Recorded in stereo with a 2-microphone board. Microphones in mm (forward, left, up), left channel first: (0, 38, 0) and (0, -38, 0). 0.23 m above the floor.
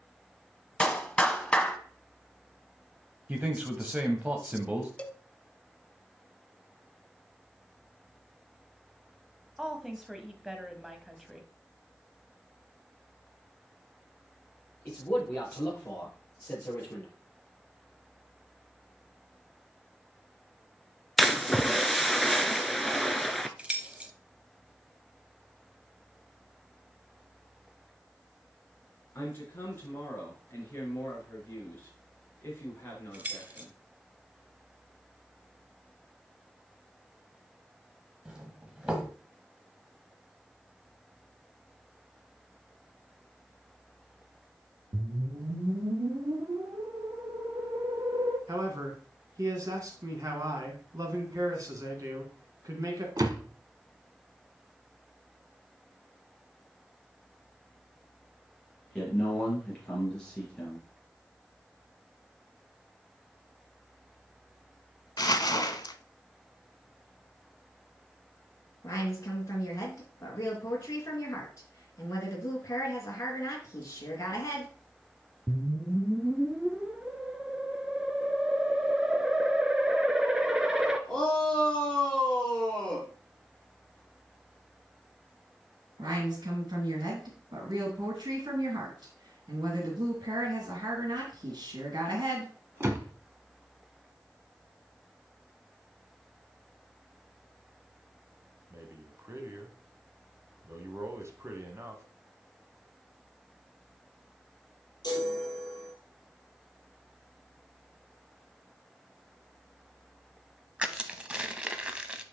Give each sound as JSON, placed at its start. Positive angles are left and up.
{"t": 0.8, "sound": "a clap", "side_deg": 15, "distance_m": 1.1}
{"t": 3.3, "sound": "a man speaking", "side_deg": -20, "distance_m": 1.2}
{"t": 5.0, "sound": "a cowbell", "side_deg": 15, "distance_m": 0.6}
{"t": 9.6, "sound": "a woman speaking", "side_deg": -5, "distance_m": 1.1}
{"t": 14.8, "sound": "a man speaking", "side_deg": 25, "distance_m": 4.5}
{"t": 21.2, "sound": "a splash", "side_deg": 0, "distance_m": 0.6}
{"t": 23.6, "sound": "keys jangling", "side_deg": -15, "distance_m": 0.8}
{"t": 29.1, "sound": "a man speaking", "side_deg": 30, "distance_m": 4.0}
{"t": 33.1, "sound": "keys jangling", "side_deg": -25, "distance_m": 0.8}
{"t": 38.2, "sound": "a doorbell", "side_deg": -15, "distance_m": 1.6}
{"t": 44.9, "sound": "a whoosh", "side_deg": -75, "distance_m": 1.9}
{"t": 48.5, "sound": "a man speaking", "side_deg": -50, "distance_m": 2.5}
{"t": 53.2, "sound": "a door slam", "side_deg": -55, "distance_m": 1.6}
{"t": 59.0, "sound": "a man speaking", "side_deg": 10, "distance_m": 3.5}
{"t": 65.2, "sound": "crumpling", "side_deg": 60, "distance_m": 0.6}
{"t": 68.8, "sound": "a woman speaking", "side_deg": 40, "distance_m": 3.5}
{"t": 75.5, "sound": "a whoosh", "side_deg": -10, "distance_m": 0.8}
{"t": 81.1, "sound": "a shout", "side_deg": 20, "distance_m": 5.5}
{"t": 86.0, "sound": "a woman speaking", "side_deg": -65, "distance_m": 3.5}
{"t": 92.8, "sound": "a door slam", "side_deg": -35, "distance_m": 1.3}
{"t": 98.7, "sound": "a man speaking", "side_deg": -35, "distance_m": 1.4}
{"t": 105.0, "sound": "a chime", "side_deg": 65, "distance_m": 3.0}
{"t": 110.8, "sound": "crushing", "side_deg": -15, "distance_m": 0.8}